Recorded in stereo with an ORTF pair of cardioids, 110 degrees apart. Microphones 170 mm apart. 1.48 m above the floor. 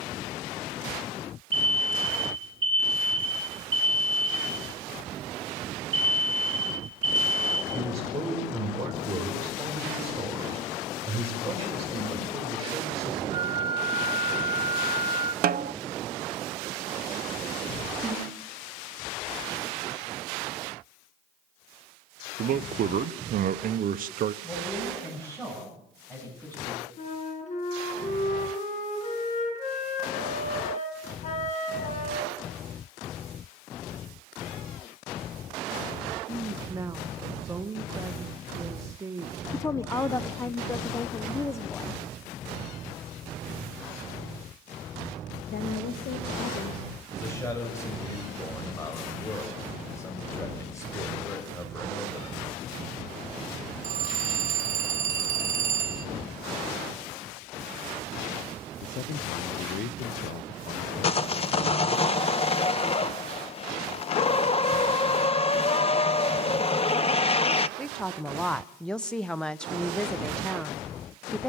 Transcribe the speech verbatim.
He was clothed in dark robes falling to the stars, and his flesh was like the surface of the water. The love quivered, and her anger started. And shone as he pushed it. Now, Boney present the stage. He told me all about the time he broke his ankle when he was a boy. Then I was saying something. The shadow seemed to be born out of the world. Some threatening spirit written over and over. The second time he raised himself We've taught them a lot. You'll see how much when you visit their town.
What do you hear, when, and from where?
1.5 s an alarm: 30° right, 4.5 m
7.7 s a man speaking: 20° right, 5.5 m
13.3 s a flute: 30° right, 0.7 m
15.4 s a snare drum: 60° right, 0.5 m
18.0 s a snare drum: 15° right, 4 m
22.4 s a man speaking: 55° right, 0.7 m
24.4 s a man speaking: 15° left, 9.5 m
27.0 s a flute: 45° left, 5 m
36.3 s a woman speaking: 20° right, 1.3 m
39.5 s a woman speaking: 15° left, 0.7 m
45.5 s a woman speaking: 60° left, 1.9 m
47.1 s a man speaking: 15° left, 6 m
53.8 s a phone ringing: 60° right, 2 m
58.8 s a man speaking: 60° left, 0.8 m
61.0 s sawing: 35° left, 0.6 m
67.8 s a woman speaking: 5° left, 0.9 m